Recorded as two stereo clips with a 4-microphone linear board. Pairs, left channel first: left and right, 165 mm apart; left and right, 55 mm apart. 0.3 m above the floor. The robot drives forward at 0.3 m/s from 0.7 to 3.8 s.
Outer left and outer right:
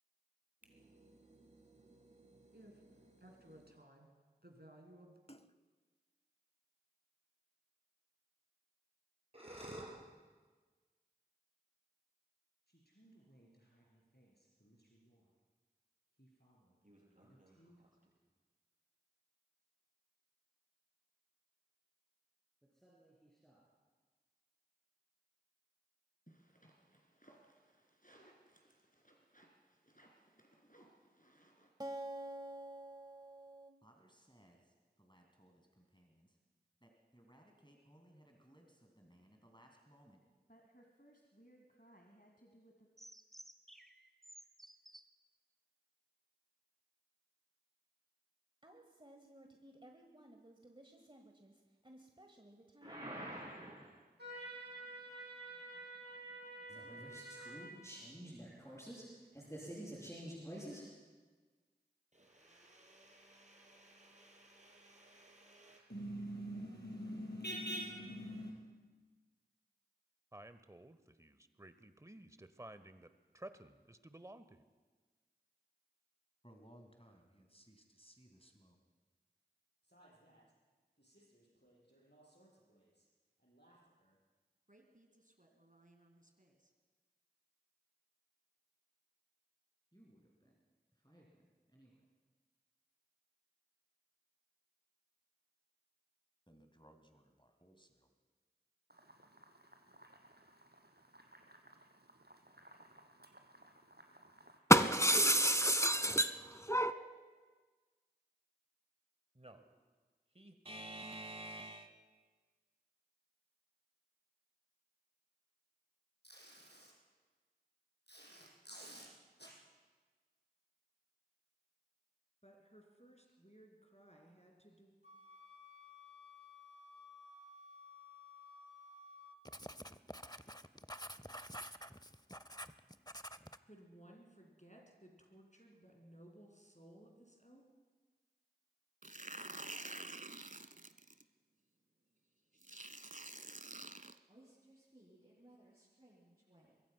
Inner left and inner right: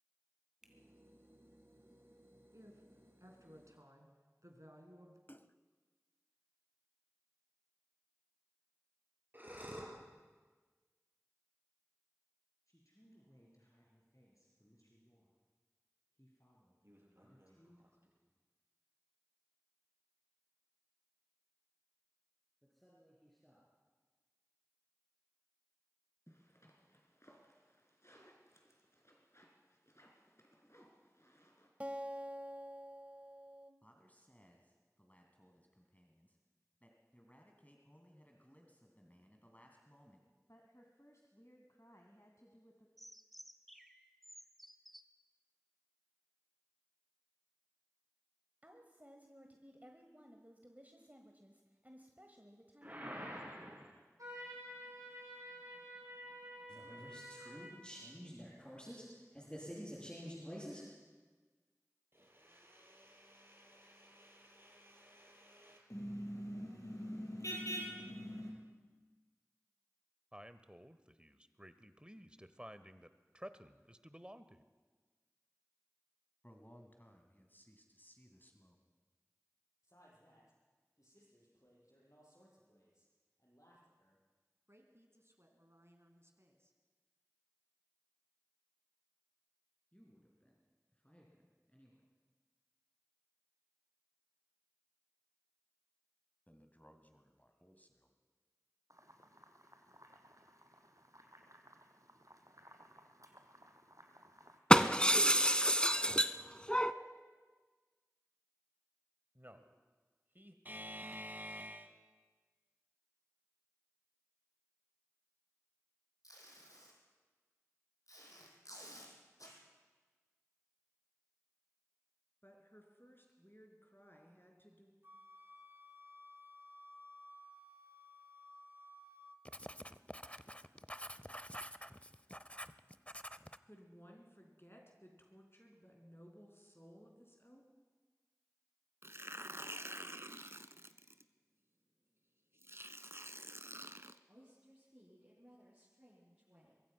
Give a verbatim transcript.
If, after a time, the value of the She turned away to hide her face from Mister York. He followed. He was But suddenly he stopped. Father says, the lad told his companions, that Eradicate only had a glimpse of the man at the last moment. But her first weird cry had to do with the... Alice says you are to eat every one of those delicious sandwiches, and especially the tiny... The rivers true changed their courses, as the cities have changed places? I am told that he is greatly pleased at finding that Tretton is to belong to him. For a long time, he had ceased to see the smoke. Besides that, his sisters played at her in all sorts of ways, and laughed at her. Great beads of sweat were lying on his face. You would have been, if I had been, anyway. And the drugs ordered by wholesale. No, he... But her first weird cry had to do... Could one forget the tortured but noble soul of this oak? Oysters feed in rather a strange way.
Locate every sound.
0.6 s a finger snap: 10° right (ahead or behind), 2.5 m
2.5 s a woman speaking: 70° right (ahead or behind), 3.5 m
5.3 s a splash: 35° left (ahead or behind), 0.7 m
9.3 s breathing: 35° right (ahead or behind), 4.5 m
12.7 s a woman speaking: 70° left (ahead or behind), 4.5 m
16.8 s a man speaking: 50° right (ahead or behind), 8.5 m
22.6 s a man speaking: 5° left (ahead or behind), 5 m
26.3 s a zipper: 55° left (ahead or behind), 3.5 m
31.8 s a guitar: 25° right (ahead or behind), 1.2 m
33.8 s a man speaking: 30° left (ahead or behind), 2.5 m
40.5 s a woman speaking: 60° left (ahead or behind), 2.0 m
43.0 s a bird: centre (ahead or behind), 1.0 m
48.6 s a woman speaking: 30° right (ahead or behind), 1.6 m
52.8 s a whoosh: 25° right (ahead or behind), 7.5 m
54.2 s a trumpet: 75° right (ahead or behind), 7.5 m
56.7 s a man speaking: 15° left (ahead or behind), 7.5 m
62.1 s a blender: 45° right (ahead or behind), 3.5 m
65.9 s a car horn: 80° left, 5 m
70.3 s a man speaking: 20° right (ahead or behind), 0.9 m
76.4 s a man speaking: 35° left (ahead or behind), 3 m
79.8 s a man speaking: 80° left, 9 m
84.7 s a woman speaking: 50° right (ahead or behind), 3 m
89.9 s a man speaking: 25° left (ahead or behind), 3.5 m
96.5 s a man speaking: 30° left (ahead or behind), 2 m
98.9 s boiling: 70° right (ahead or behind), 2 m
104.7 s breaking glass: 20° left (ahead or behind), 0.7 m
109.3 s a man speaking: 35° right (ahead or behind), 1.5 m
110.7 s a buzzer: 35° right (ahead or behind), 1.2 m
116.2 s tape being pulled: 80° left, 4.5 m
122.4 s a woman speaking: 40° left (ahead or behind), 3.5 m
125.0 s a flute: 40° right (ahead or behind), 1.5 m
129.4 s writing: 25° left (ahead or behind), 0.6 m
133.7 s a woman speaking: 45° left (ahead or behind), 4 m
139.0 s tearing paper: 50° right (ahead or behind), 0.8 m
144.3 s a woman speaking: 30° right (ahead or behind), 7 m